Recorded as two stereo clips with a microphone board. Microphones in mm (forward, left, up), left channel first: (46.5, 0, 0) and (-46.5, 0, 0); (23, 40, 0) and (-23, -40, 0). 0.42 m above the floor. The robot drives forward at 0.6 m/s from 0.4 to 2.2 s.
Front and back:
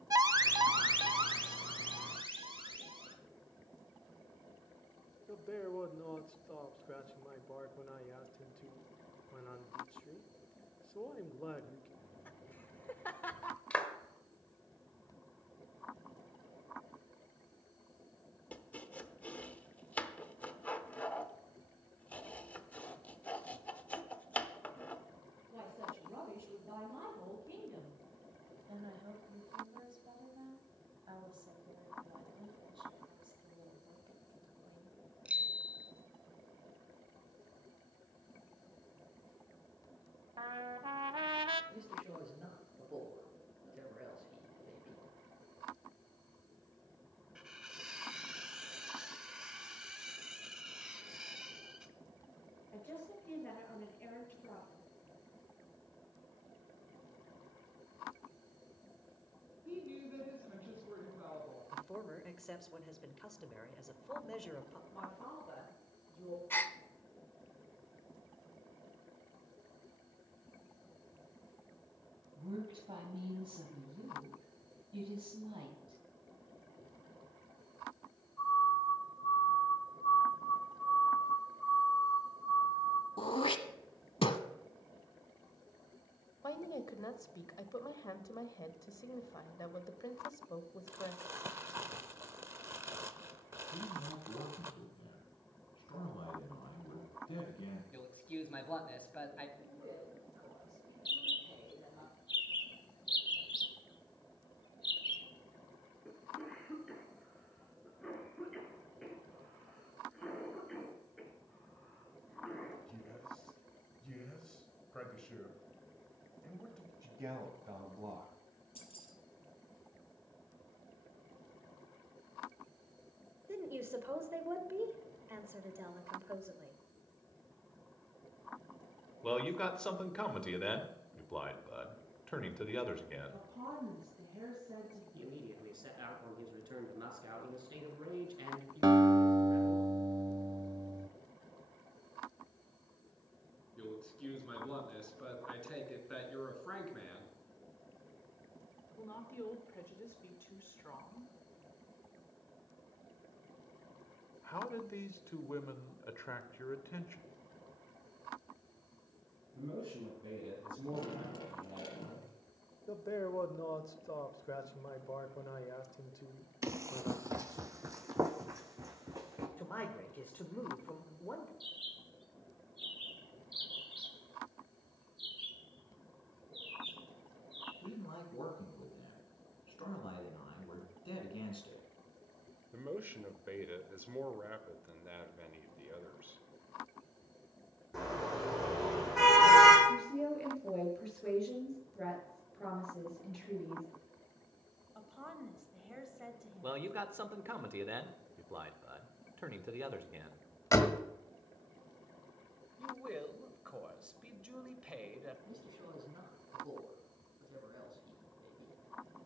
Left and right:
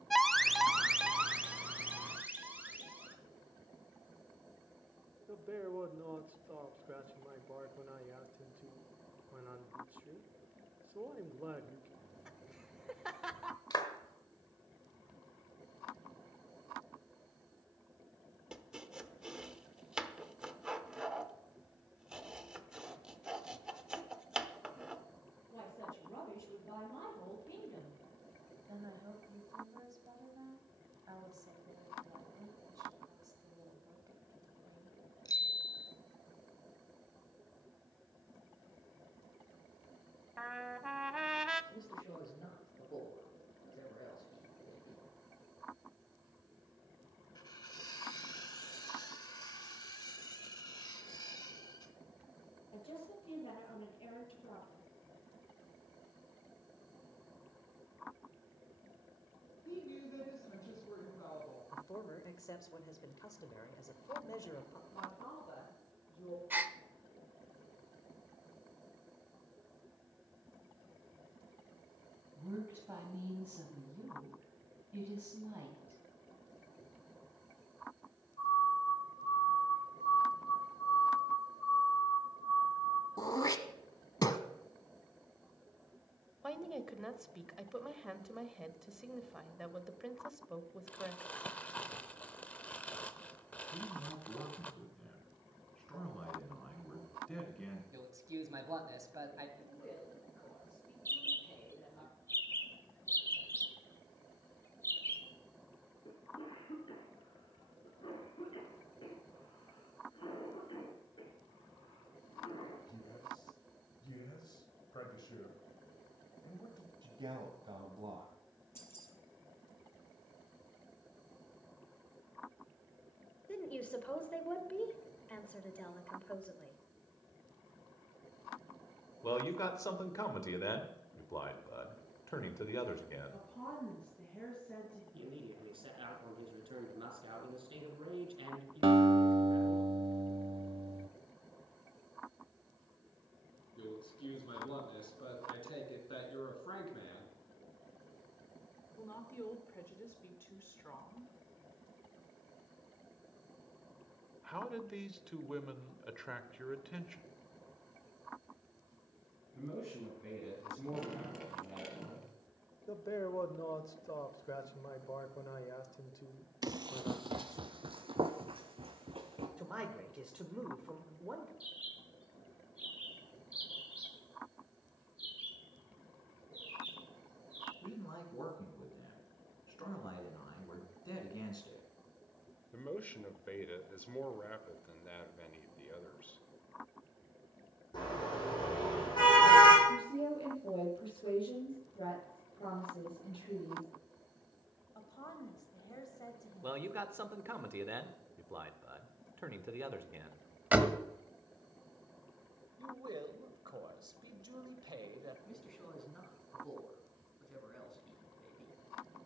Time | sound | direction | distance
0.1 | an alarm | 145° left | 0.7 m
5.3 | a man speaking | 65° right | 1.1 m
12.0 | laughter | 45° right | 0.8 m
13.7 | a clap | 70° left | 1.5 m
18.5 | chopping | 50° right | 0.8 m
25.5 | a woman speaking | 115° left | 7.5 m
28.7 | a woman speaking | 160° right | 3 m
35.2 | a bicycle bell | 105° left | 3.5 m
40.4 | a trumpet | 155° left | 0.6 m
41.7 | a man speaking | 100° left | 7 m
47.4 | cutlery clinking | 100° left | 1.3 m
52.7 | a woman speaking | 70° left | 8.5 m
59.6 | a woman speaking | 110° left | 3.5 m
61.7 | a man speaking | 85° left | 1.5 m
64.9 | a man speaking | 80° left | 9 m
66.5 | a gasp | 60° right | 0.8 m
72.4 | a woman speaking | 175° left | 3 m
78.4 | a siren | 70° left | 9 m
83.2 | throat clearing | 15° left | 1.1 m
86.4 | a woman speaking | 35° right | 1.3 m
90.9 | crumpling | 130° left | 0.8 m
93.7 | a man speaking | 25° right | 6 m
97.9 | a man speaking | 70° right | 2.5 m
99.6 | a man speaking | 130° left | 9 m
101.0 | a bird | straight ahead | 1.4 m
106.0 | a cough | 85° left | 5.5 m
112.9 | a man speaking | 80° left | 2.5 m
117.0 | a man speaking | 140° right | 2 m
118.8 | keys jangling | 5° right | 6 m
123.5 | a woman speaking | 130° left | 1.5 m
129.2 | a man speaking | 75° left | 1.6 m
133.3 | a woman speaking | 135° left | 8 m
135.1 | a man speaking | 140° right | 4.5 m
138.8 | a guitar | 135° right | 0.7 m
143.8 | a man speaking | 80° left | 4 m
149.0 | a woman speaking | 30° left | 1.3 m
154.4 | a man speaking | 40° right | 1.3 m
159.6 | a man speaking | 155° left | 3.5 m
160.9 | dripping | 35° right | 4 m
162.9 | a man speaking | 30° left | 1.2 m
166.6 | running footsteps | 135° right | 0.5 m
169.6 | a man speaking | 50° right | 1.5 m
171.6 | a bird | 165° left | 4 m
177.8 | a man speaking | 20° left | 4.5 m
182.7 | a man speaking | 125° left | 1.0 m
187.9 | a car horn | 95° left | 9.5 m
189.9 | a woman speaking | 85° left | 7.5 m
194.9 | a woman speaking | 95° left | 2 m
196.6 | a man speaking | 145° right | 1.1 m
200.7 | a door slam | 50° right | 1.4 m
202.8 | a man speaking | 105° right | 1.7 m
205.4 | a man speaking | 145° left | 4 m